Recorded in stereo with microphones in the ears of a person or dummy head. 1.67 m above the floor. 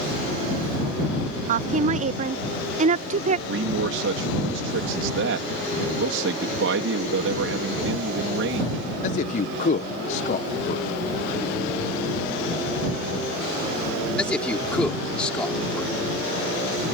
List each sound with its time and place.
1.5 s a woman speaking: 45° right (ahead or behind)
3.5 s a man speaking: 70° right (ahead or behind)
9.0 s a man speaking: 55° left (ahead or behind)
14.2 s a man speaking: 15° left (ahead or behind)